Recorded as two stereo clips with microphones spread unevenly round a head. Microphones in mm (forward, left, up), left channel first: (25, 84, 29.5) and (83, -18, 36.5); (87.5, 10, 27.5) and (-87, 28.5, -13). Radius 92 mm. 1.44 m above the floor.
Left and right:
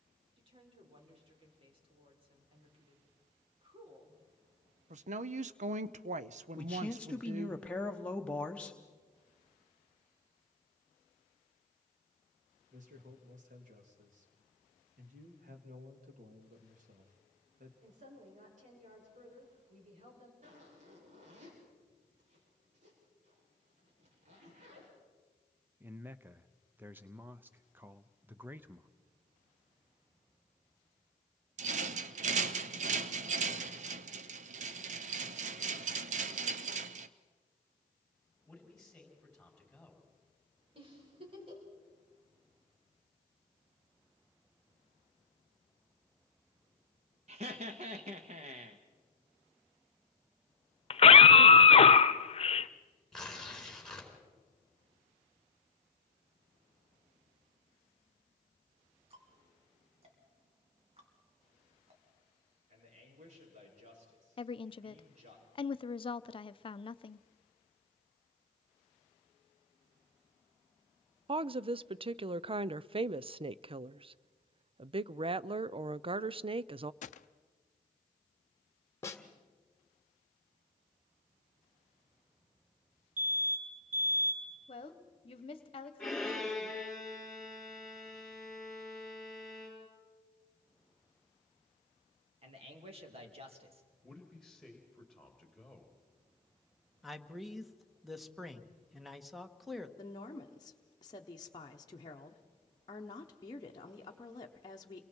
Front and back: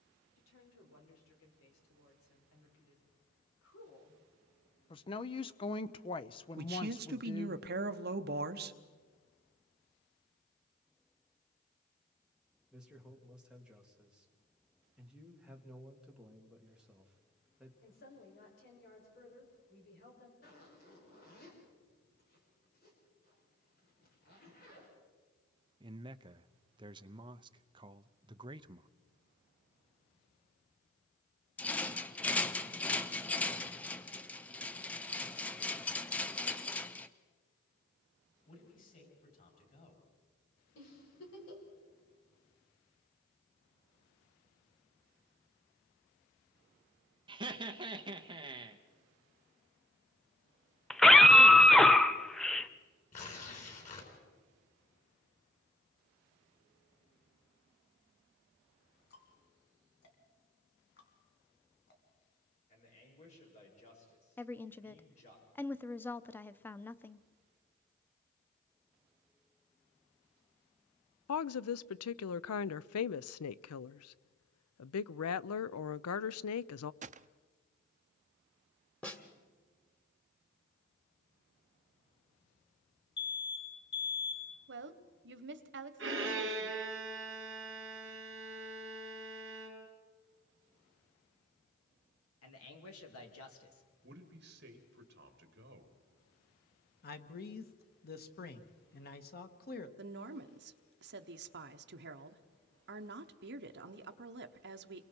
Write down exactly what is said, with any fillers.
She turned her wonder-stricken face towards him and repeated, "Cool." There's no use going twice when we once chanced to be do. near a pair of low bars. Mister Holt must have justice, and you have no one to blame but yourself. That... And suddenly, not ten yards further, we beheld them finish. In Mecca, there's a mosque called the Great Mosque. Would it be safe for Tom to go? And the anguish of thy justice. Every inch of it, and with the result that I have found nothing. Hogs of this particular kind are famous snake killers. A big rattler or a garter snake is all... Well, you've missed Alexander. And the anguish of thy justice. Would it be safe for Tom to go? I breathed the spring, and I saw clearly. The Normans, said these spies to Harold, are not bearded on the upper lip as we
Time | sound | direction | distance
0.4 | a woman speaking | 20° right | 5 m
4.9 | a woman speaking | 75° right | 0.6 m
6.6 | a man speaking | 160° right | 1.0 m
12.7 | a man speaking | 100° right | 2 m
17.8 | a woman speaking | 45° right | 6 m
20.4 | a zipper | 45° right | 7 m
25.8 | a man speaking | 135° right | 0.6 m
31.6 | a rattle | 90° right | 0.6 m
38.5 | a man speaking | 35° left | 6.5 m
40.8 | a giggle | 25° right | 5.5 m
47.3 | laughter | 115° right | 1.1 m
50.9 | a scream | 80° left | 1.0 m
53.1 | tearing paper | 35° left | 4.5 m
59.1 | ticking | 30° right | 3.5 m
62.7 | a man speaking | 60° right | 7 m
64.4 | a woman speaking | 75° left | 0.7 m
71.3 | a woman speaking | 15° right | 0.5 m
77.0 | a gunshot | 130° left | 0.5 m
79.0 | a snare drum | 60° left | 1.5 m
83.2 | an alarm | 70° right | 4.5 m
84.7 | a woman speaking | 170° left | 1.2 m
86.0 | a violin | 150° right | 4.5 m
92.4 | a man speaking | 25° right | 3 m
94.0 | a man speaking | 155° right | 2.5 m
97.0 | a man speaking | 30° left | 1.4 m
100.0 | a woman speaking | straight behind | 0.9 m